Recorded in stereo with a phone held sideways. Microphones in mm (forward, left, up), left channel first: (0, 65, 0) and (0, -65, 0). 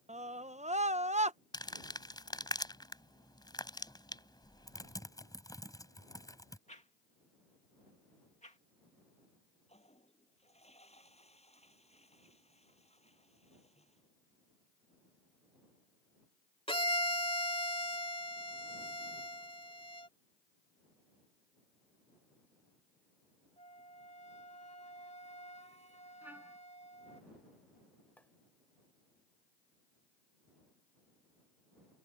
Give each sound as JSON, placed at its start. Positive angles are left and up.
{"t": 0.1, "sound": "a scream", "side_deg": -65}
{"t": 1.5, "sound": "crumpling", "side_deg": 35}
{"t": 4.7, "sound": "typing on a keyboard", "side_deg": 30}
{"t": 6.7, "sound": "a whoosh", "side_deg": 65}
{"t": 9.7, "sound": "a toilet flushing", "side_deg": 55}
{"t": 16.7, "sound": "a violin", "side_deg": 45}
{"t": 23.6, "sound": "a flute", "side_deg": 60}
{"t": 26.2, "sound": "a trumpet", "side_deg": -15}
{"t": 28.2, "sound": "a pop", "side_deg": 10}